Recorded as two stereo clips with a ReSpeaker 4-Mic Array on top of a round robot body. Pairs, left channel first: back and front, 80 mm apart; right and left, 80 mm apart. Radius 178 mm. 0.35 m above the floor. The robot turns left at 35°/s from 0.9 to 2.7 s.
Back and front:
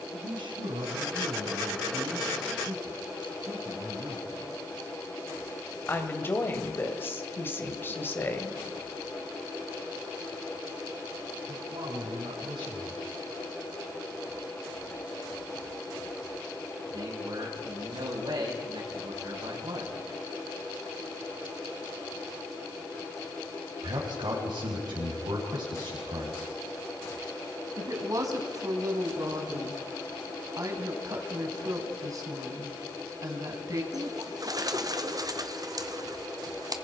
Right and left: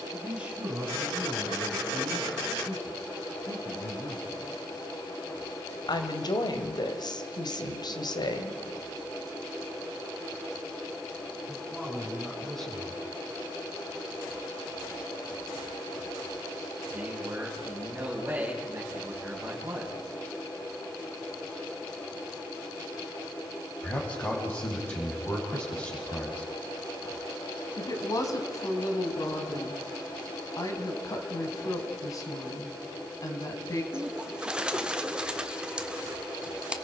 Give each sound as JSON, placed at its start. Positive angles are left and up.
{"t": 0.1, "sound": "a man speaking", "azimuth_deg": 15, "distance_m": 4.0}
{"t": 5.9, "sound": "a woman speaking", "azimuth_deg": -115, "distance_m": 2.5}
{"t": 11.5, "sound": "a man speaking", "azimuth_deg": -5, "distance_m": 6.0}
{"t": 16.9, "sound": "a man speaking", "azimuth_deg": 25, "distance_m": 4.5}
{"t": 23.8, "sound": "a man speaking", "azimuth_deg": -25, "distance_m": 4.5}
{"t": 27.8, "sound": "a woman speaking", "azimuth_deg": -45, "distance_m": 3.5}
{"t": 33.9, "sound": "a bird", "azimuth_deg": 15, "distance_m": 1.5}